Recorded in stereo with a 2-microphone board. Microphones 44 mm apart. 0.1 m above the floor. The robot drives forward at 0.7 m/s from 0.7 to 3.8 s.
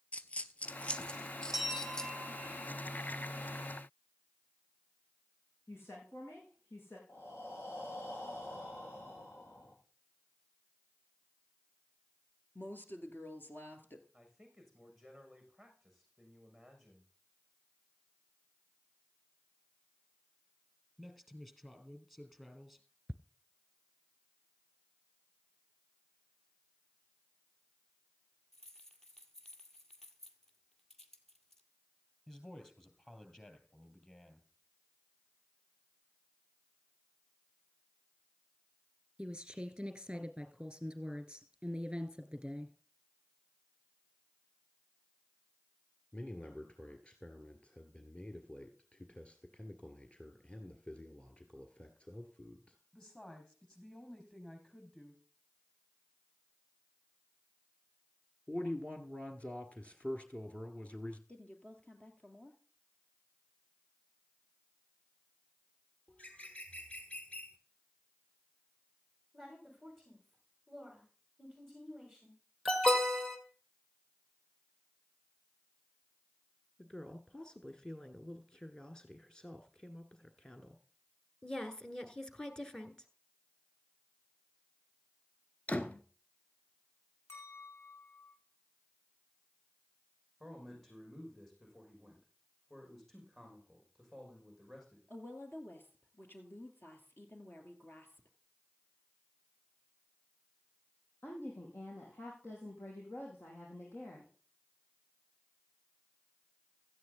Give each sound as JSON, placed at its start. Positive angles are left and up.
{"t": 0.1, "sound": "a dropped coin", "side_deg": 30, "distance_m": 0.7}
{"t": 1.5, "sound": "a bell", "side_deg": 0, "distance_m": 2.5}
{"t": 5.7, "sound": "a woman speaking", "side_deg": 65, "distance_m": 7.0}
{"t": 7.1, "sound": "breathing", "side_deg": 75, "distance_m": 6.5}
{"t": 12.6, "sound": "a woman speaking", "side_deg": 45, "distance_m": 2.0}
{"t": 14.1, "sound": "a man speaking", "side_deg": 0, "distance_m": 6.0}
{"t": 21.0, "sound": "a man speaking", "side_deg": 5, "distance_m": 2.5}
{"t": 23.1, "sound": "ticking", "side_deg": -35, "distance_m": 0.6}
{"t": 28.5, "sound": "keys jangling", "side_deg": 10, "distance_m": 2.0}
{"t": 32.3, "sound": "a man speaking", "side_deg": 15, "distance_m": 3.0}
{"t": 39.2, "sound": "a woman speaking", "side_deg": -20, "distance_m": 2.0}
{"t": 46.1, "sound": "a man speaking", "side_deg": 25, "distance_m": 1.6}
{"t": 52.9, "sound": "a woman speaking", "side_deg": 20, "distance_m": 4.0}
{"t": 58.5, "sound": "a man speaking", "side_deg": 30, "distance_m": 1.4}
{"t": 61.3, "sound": "a woman speaking", "side_deg": 25, "distance_m": 2.5}
{"t": 66.1, "sound": "a bird", "side_deg": 25, "distance_m": 1.5}
{"t": 69.3, "sound": "a woman speaking", "side_deg": 10, "distance_m": 8.5}
{"t": 72.7, "sound": "an alarm", "side_deg": 0, "distance_m": 2.5}
{"t": 76.8, "sound": "a woman speaking", "side_deg": 15, "distance_m": 1.2}
{"t": 81.4, "sound": "a woman speaking", "side_deg": 15, "distance_m": 1.5}
{"t": 85.7, "sound": "a door slam", "side_deg": 30, "distance_m": 1.1}
{"t": 87.3, "sound": "a clink", "side_deg": 80, "distance_m": 6.0}
{"t": 90.4, "sound": "a man speaking", "side_deg": 5, "distance_m": 6.0}
{"t": 95.1, "sound": "a woman speaking", "side_deg": 50, "distance_m": 2.5}
{"t": 101.2, "sound": "a woman speaking", "side_deg": 70, "distance_m": 4.5}